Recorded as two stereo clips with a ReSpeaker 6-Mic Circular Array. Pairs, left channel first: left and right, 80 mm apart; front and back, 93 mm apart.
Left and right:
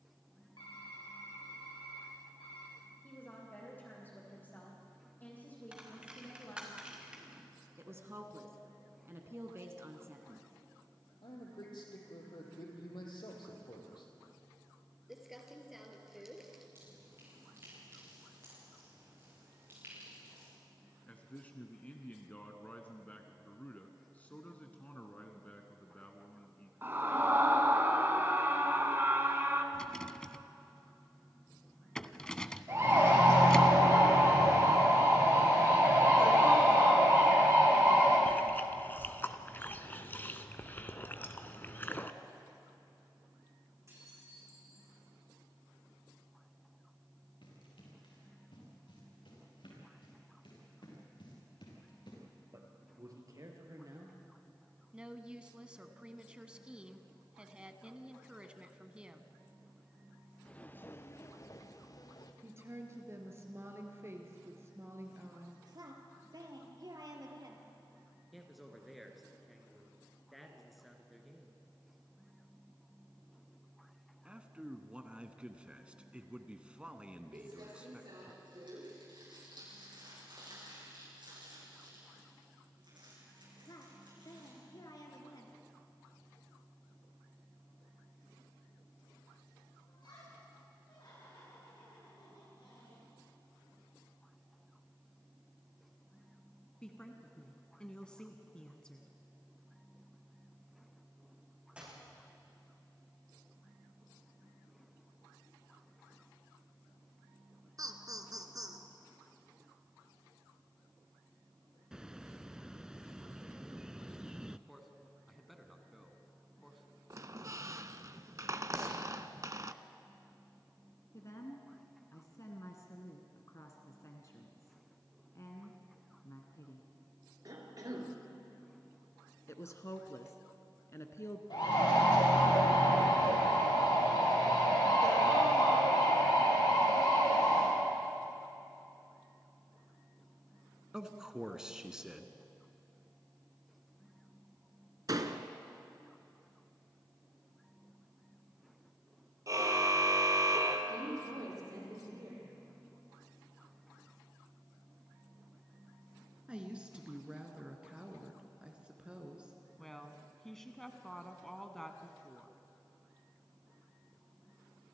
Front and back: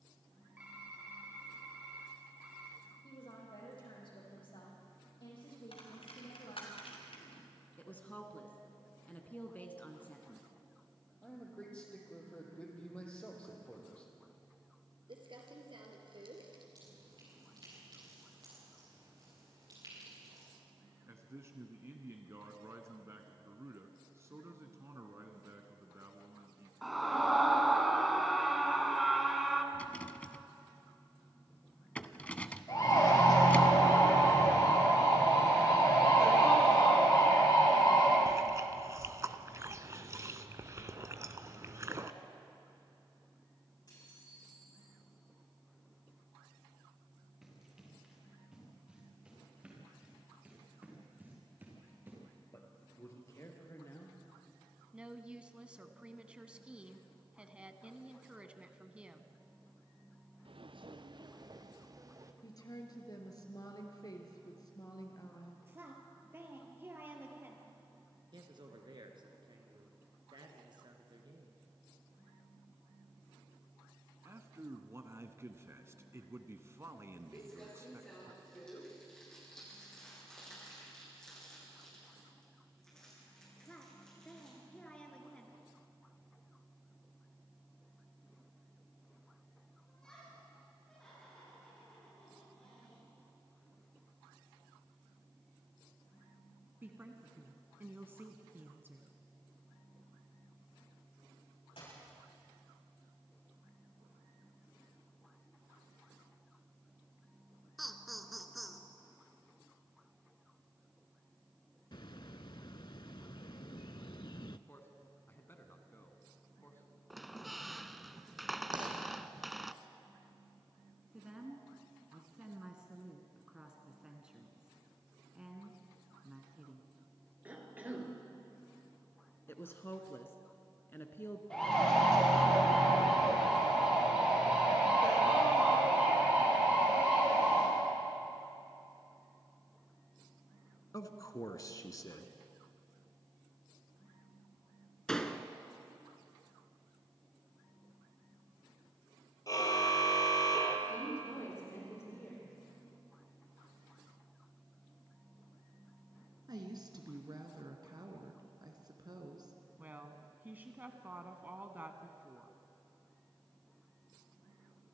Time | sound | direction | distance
0.6 | typing on a keyboard | 105° left | 4.5 m
3.0 | a woman speaking | 25° left | 6.5 m
5.7 | a dropped coin | 10° right | 3.5 m
7.8 | a woman speaking | 60° right | 1.9 m
11.2 | a man speaking | 80° left | 4.5 m
15.1 | crumpling | 175° right | 2.5 m
16.8 | dripping | 145° right | 10 m
21.1 | a man speaking | 150° left | 1.3 m
26.8 | a scream | 90° right | 1.7 m
29.7 | a rattle | 35° left | 0.6 m
32.7 | a siren | 40° right | 4.5 m
38.3 | chewing | 145° left | 0.9 m
43.9 | dishes clattering | 40° right | 7.5 m
47.4 | running footsteps | 95° left | 7 m
52.5 | a man speaking | 55° right | 3.5 m
54.9 | a woman speaking | 130° right | 1.1 m
60.5 | footsteps | 165° left | 1.1 m
62.4 | a woman speaking | 40° right | 3 m
65.7 | a woman speaking | 115° right | 3.5 m
68.3 | a man speaking | straight behind | 2.5 m
74.2 | a man speaking | 155° right | 1.2 m
77.3 | crumpling | 85° right | 9 m
83.6 | a woman speaking | 75° left | 2.5 m
89.9 | laughter | 80° left | 9 m
96.8 | a woman speaking | 155° left | 1.3 m
101.8 | a clap | 15° right | 9.5 m
107.8 | laughter | 90° right | 1.8 m
111.9 | a bird | 10° right | 0.5 m
114.7 | a man speaking | straight ahead | 1.7 m
117.1 | a squeak | 90° right | 0.7 m
118.7 | writing | 140° right | 2.5 m
121.1 | a woman speaking | 105° left | 1.6 m
127.5 | a cough | 110° right | 3.5 m
129.5 | a woman speaking | 55° left | 1.5 m
131.5 | a siren | 80° left | 6.5 m
140.9 | a man speaking | 15° right | 1.4 m
145.1 | a door slam | 80° right | 1.2 m
149.5 | a car horn | 45° right | 2 m
150.9 | a woman speaking | 60° right | 7 m
156.5 | a woman speaking | 160° right | 2.0 m
159.8 | a woman speaking | 165° left | 1.0 m